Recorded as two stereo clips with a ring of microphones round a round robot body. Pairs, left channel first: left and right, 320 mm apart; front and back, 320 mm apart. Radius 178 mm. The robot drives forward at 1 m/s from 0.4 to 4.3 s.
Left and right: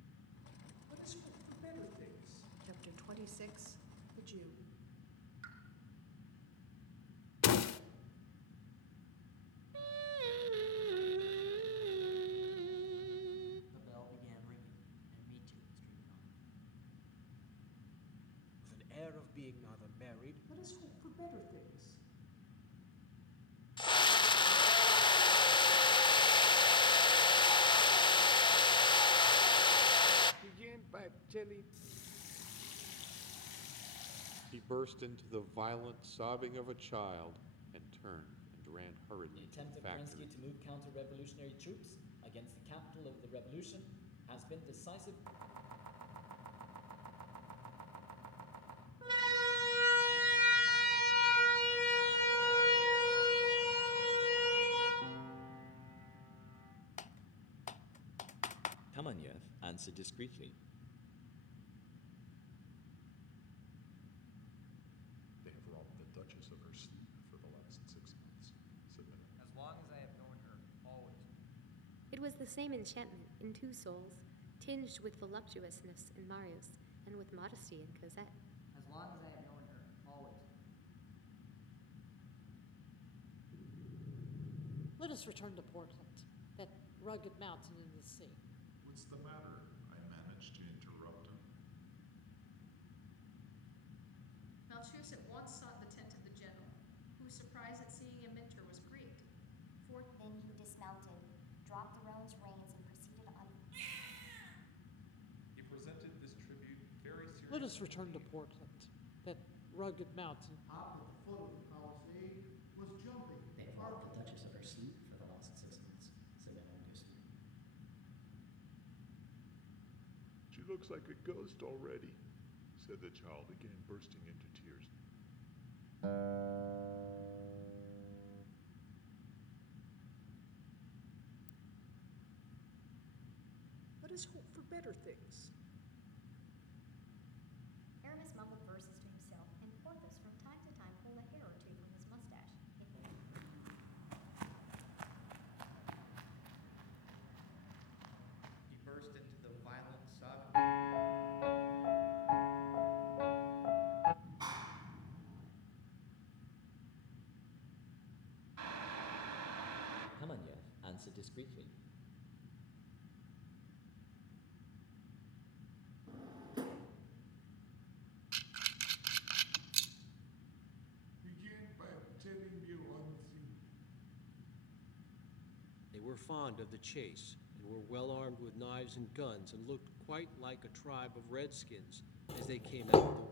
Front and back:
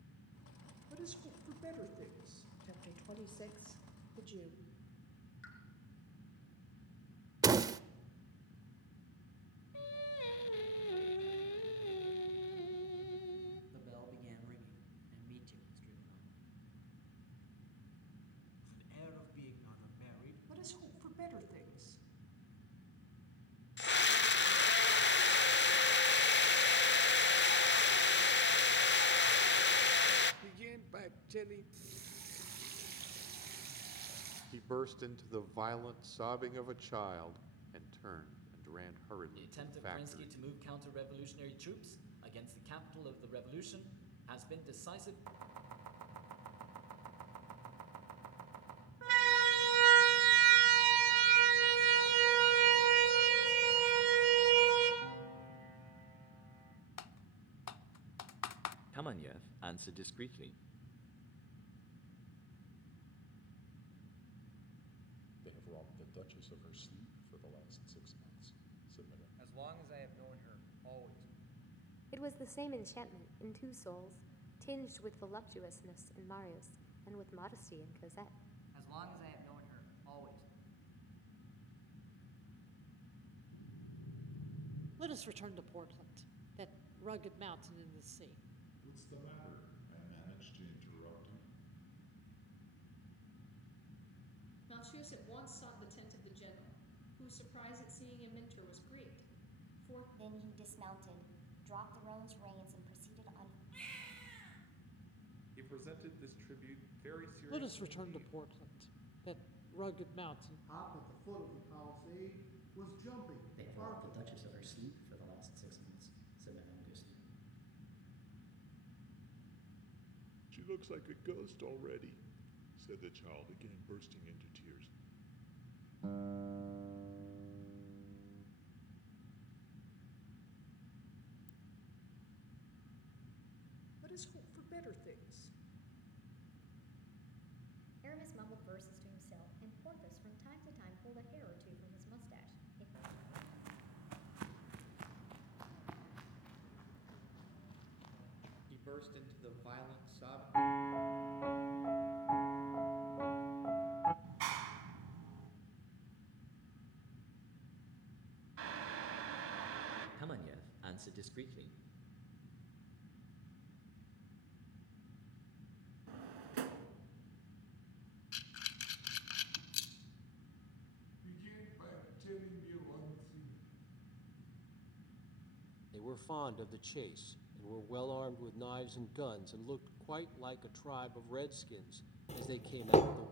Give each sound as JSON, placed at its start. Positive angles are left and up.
{"t": 0.9, "sound": "a woman speaking", "azimuth_deg": 90, "distance_m": 7.0}
{"t": 2.6, "sound": "a woman speaking", "azimuth_deg": -55, "distance_m": 2.5}
{"t": 5.4, "sound": "a pop", "azimuth_deg": -60, "distance_m": 4.0}
{"t": 7.4, "sound": "a door slam", "azimuth_deg": 105, "distance_m": 1.0}
{"t": 9.7, "sound": "singing", "azimuth_deg": -45, "distance_m": 1.0}
{"t": 13.7, "sound": "a man speaking", "azimuth_deg": 120, "distance_m": 4.5}
{"t": 18.6, "sound": "a man speaking", "azimuth_deg": 0, "distance_m": 1.8}
{"t": 20.5, "sound": "a woman speaking", "azimuth_deg": 170, "distance_m": 3.0}
{"t": 23.8, "sound": "a scream", "azimuth_deg": 25, "distance_m": 1.0}
{"t": 30.4, "sound": "a man speaking", "azimuth_deg": -175, "distance_m": 0.9}
{"t": 31.7, "sound": "a running tap", "azimuth_deg": 120, "distance_m": 7.0}
{"t": 34.5, "sound": "a man speaking", "azimuth_deg": -125, "distance_m": 0.8}
{"t": 39.4, "sound": "a man speaking", "azimuth_deg": 155, "distance_m": 2.0}
{"t": 45.3, "sound": "chopping", "azimuth_deg": -135, "distance_m": 6.0}
{"t": 49.0, "sound": "a siren", "azimuth_deg": -165, "distance_m": 4.5}
{"t": 55.0, "sound": "a piano", "azimuth_deg": -15, "distance_m": 8.5}
{"t": 57.0, "sound": "typing on a keyboard", "azimuth_deg": 25, "distance_m": 0.7}
{"t": 58.9, "sound": "a man speaking", "azimuth_deg": 80, "distance_m": 0.9}
{"t": 65.4, "sound": "a man speaking", "azimuth_deg": 70, "distance_m": 1.9}
{"t": 69.4, "sound": "a man speaking", "azimuth_deg": 125, "distance_m": 2.5}
{"t": 72.1, "sound": "a woman speaking", "azimuth_deg": -75, "distance_m": 1.0}
{"t": 78.7, "sound": "a man speaking", "azimuth_deg": 170, "distance_m": 5.0}
{"t": 83.5, "sound": "breathing", "azimuth_deg": 20, "distance_m": 3.5}
{"t": 85.0, "sound": "a man speaking", "azimuth_deg": 140, "distance_m": 1.4}
{"t": 88.8, "sound": "a man speaking", "azimuth_deg": -70, "distance_m": 5.5}
{"t": 94.7, "sound": "a woman speaking", "azimuth_deg": 70, "distance_m": 6.5}
{"t": 100.2, "sound": "a woman speaking", "azimuth_deg": 110, "distance_m": 3.5}
{"t": 103.7, "sound": "a baby crying", "azimuth_deg": -85, "distance_m": 5.0}
{"t": 105.6, "sound": "a man speaking", "azimuth_deg": 95, "distance_m": 6.5}
{"t": 107.5, "sound": "a man speaking", "azimuth_deg": 45, "distance_m": 1.0}
{"t": 110.7, "sound": "a man speaking", "azimuth_deg": 80, "distance_m": 6.0}
{"t": 113.6, "sound": "a man speaking", "azimuth_deg": -125, "distance_m": 7.0}
{"t": 120.5, "sound": "a man speaking", "azimuth_deg": -175, "distance_m": 1.0}
{"t": 126.0, "sound": "a guitar", "azimuth_deg": -100, "distance_m": 0.5}
{"t": 131.5, "sound": "a ringtone", "azimuth_deg": 50, "distance_m": 1.4}
{"t": 134.0, "sound": "a woman speaking", "azimuth_deg": -45, "distance_m": 1.7}
{"t": 138.0, "sound": "a woman speaking", "azimuth_deg": -120, "distance_m": 2.0}
{"t": 142.9, "sound": "footsteps", "azimuth_deg": -165, "distance_m": 2.0}
{"t": 148.7, "sound": "a man speaking", "azimuth_deg": 105, "distance_m": 5.5}
{"t": 150.5, "sound": "a piano", "azimuth_deg": 85, "distance_m": 0.5}
{"t": 154.2, "sound": "a clap", "azimuth_deg": -170, "distance_m": 2.5}
{"t": 158.6, "sound": "boiling", "azimuth_deg": -130, "distance_m": 3.5}
{"t": 160.2, "sound": "a man speaking", "azimuth_deg": 155, "distance_m": 1.5}
{"t": 166.1, "sound": "a drawer", "azimuth_deg": -170, "distance_m": 2.5}
{"t": 168.3, "sound": "breathing", "azimuth_deg": -50, "distance_m": 1.0}
{"t": 171.2, "sound": "a man speaking", "azimuth_deg": -45, "distance_m": 4.0}
{"t": 175.9, "sound": "a man speaking", "azimuth_deg": 70, "distance_m": 1.0}
{"t": 182.3, "sound": "a doorbell", "azimuth_deg": 40, "distance_m": 1.5}